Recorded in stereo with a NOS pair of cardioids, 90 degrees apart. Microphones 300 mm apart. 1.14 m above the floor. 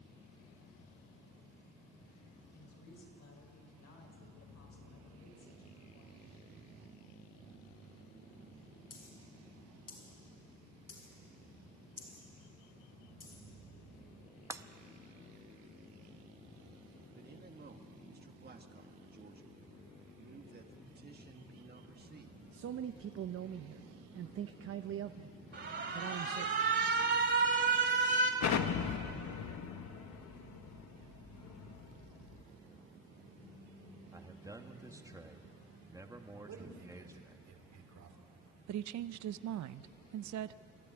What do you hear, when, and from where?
2.5 s a woman speaking: 60° left, 6 m
8.9 s a dropped coin: 55° left, 5.5 m
14.5 s breaking glass: 10° right, 0.9 m
17.1 s a man speaking: 30° right, 1.6 m
22.5 s a man speaking: 45° right, 0.7 m
25.5 s an alarm: 35° right, 3 m
28.4 s an explosion: 65° left, 1.2 m
34.1 s a man speaking: 10° right, 1.8 m
36.5 s a man speaking: 65° right, 3 m
38.7 s a woman speaking: 65° right, 0.7 m